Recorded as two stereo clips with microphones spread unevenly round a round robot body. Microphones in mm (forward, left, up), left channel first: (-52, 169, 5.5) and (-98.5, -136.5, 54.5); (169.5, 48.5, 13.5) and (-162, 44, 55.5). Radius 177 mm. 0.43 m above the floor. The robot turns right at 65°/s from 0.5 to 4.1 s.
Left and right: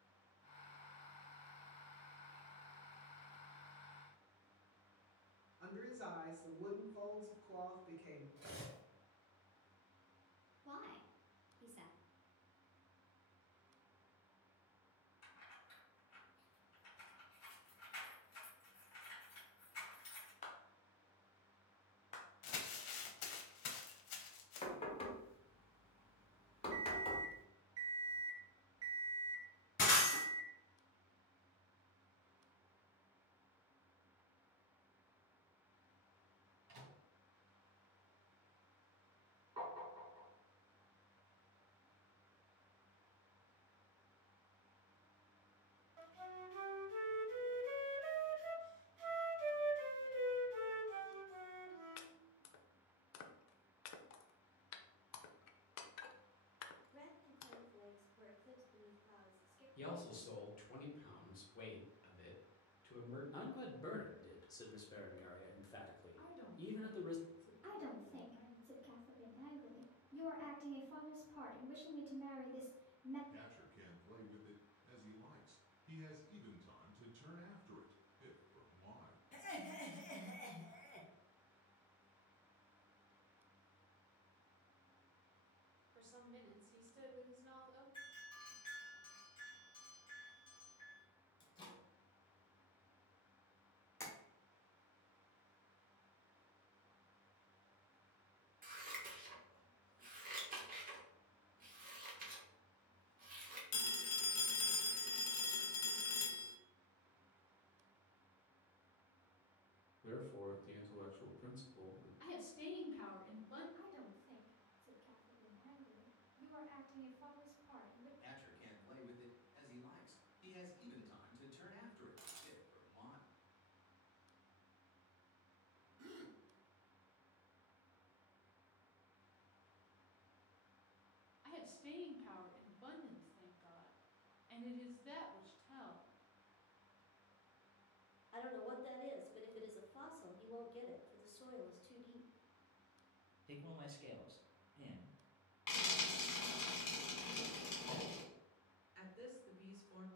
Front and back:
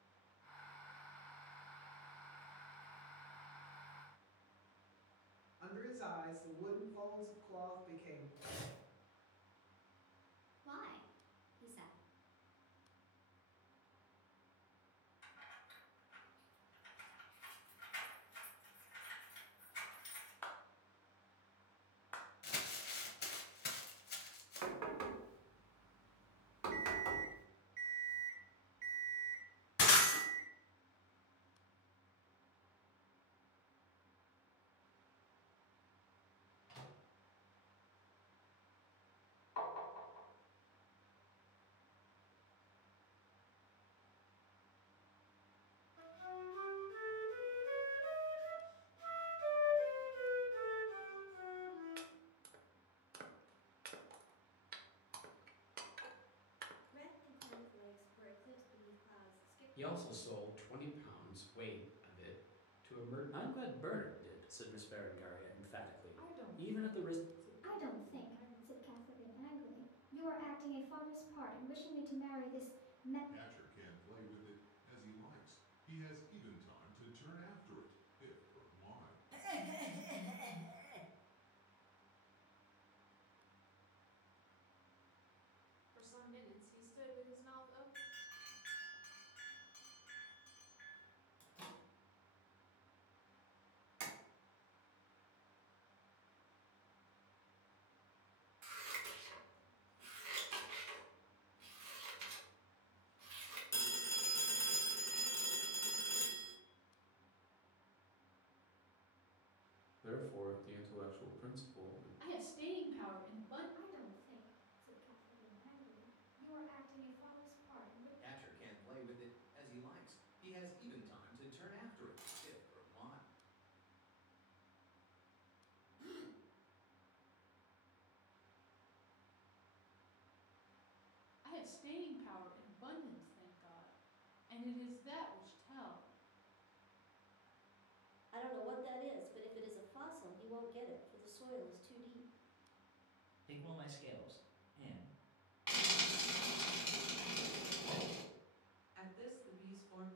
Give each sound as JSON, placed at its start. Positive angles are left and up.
{"t": 5.6, "sound": "a woman speaking", "azimuth_deg": -135, "distance_m": 1.5}
{"t": 8.4, "sound": "cutlery clinking", "azimuth_deg": -40, "distance_m": 1.0}
{"t": 10.7, "sound": "a woman speaking", "azimuth_deg": -155, "distance_m": 0.9}
{"t": 15.2, "sound": "keys jangling", "azimuth_deg": 50, "distance_m": 1.7}
{"t": 20.4, "sound": "a clap", "azimuth_deg": 70, "distance_m": 0.7}
{"t": 22.4, "sound": "crumpling", "azimuth_deg": 60, "distance_m": 0.7}
{"t": 24.6, "sound": "knocking", "azimuth_deg": 145, "distance_m": 0.9}
{"t": 26.7, "sound": "an alarm clock", "azimuth_deg": -140, "distance_m": 0.7}
{"t": 29.8, "sound": "breaking glass", "azimuth_deg": 15, "distance_m": 1.4}
{"t": 36.7, "sound": "a microwave", "azimuth_deg": -85, "distance_m": 1.5}
{"t": 39.6, "sound": "tapping", "azimuth_deg": -25, "distance_m": 0.7}
{"t": 46.0, "sound": "a flute", "azimuth_deg": -105, "distance_m": 0.6}
{"t": 52.0, "sound": "chopping", "azimuth_deg": 115, "distance_m": 0.5}
{"t": 56.9, "sound": "a woman speaking", "azimuth_deg": 5, "distance_m": 0.8}
{"t": 59.8, "sound": "a man speaking", "azimuth_deg": 40, "distance_m": 1.1}
{"t": 63.3, "sound": "a man speaking", "azimuth_deg": 50, "distance_m": 0.7}
{"t": 66.2, "sound": "a woman speaking", "azimuth_deg": 85, "distance_m": 1.2}
{"t": 67.6, "sound": "a woman speaking", "azimuth_deg": -5, "distance_m": 1.2}
{"t": 73.3, "sound": "a man speaking", "azimuth_deg": -45, "distance_m": 1.3}
{"t": 79.3, "sound": "laughter", "azimuth_deg": 100, "distance_m": 1.0}
{"t": 86.0, "sound": "a woman speaking", "azimuth_deg": -150, "distance_m": 1.7}
{"t": 87.9, "sound": "a doorbell", "azimuth_deg": 65, "distance_m": 1.2}
{"t": 91.4, "sound": "a microwave", "azimuth_deg": 65, "distance_m": 0.8}
{"t": 94.0, "sound": "tapping", "azimuth_deg": 155, "distance_m": 1.0}
{"t": 98.6, "sound": "scissors", "azimuth_deg": -160, "distance_m": 1.1}
{"t": 103.7, "sound": "a phone ringing", "azimuth_deg": 80, "distance_m": 0.8}
{"t": 110.0, "sound": "a man speaking", "azimuth_deg": 80, "distance_m": 1.6}
{"t": 112.2, "sound": "a woman speaking", "azimuth_deg": 95, "distance_m": 1.5}
{"t": 113.8, "sound": "a woman speaking", "azimuth_deg": -155, "distance_m": 2.0}
{"t": 118.2, "sound": "a man speaking", "azimuth_deg": 80, "distance_m": 1.6}
{"t": 122.2, "sound": "a camera shutter", "azimuth_deg": -125, "distance_m": 1.0}
{"t": 126.0, "sound": "a gasp", "azimuth_deg": -105, "distance_m": 0.9}
{"t": 131.4, "sound": "a woman speaking", "azimuth_deg": 30, "distance_m": 0.7}
{"t": 138.3, "sound": "a woman speaking", "azimuth_deg": 110, "distance_m": 0.8}
{"t": 143.5, "sound": "a man speaking", "azimuth_deg": -145, "distance_m": 0.9}
{"t": 145.7, "sound": "frying", "azimuth_deg": 85, "distance_m": 1.7}
{"t": 148.9, "sound": "a woman speaking", "azimuth_deg": -160, "distance_m": 2.0}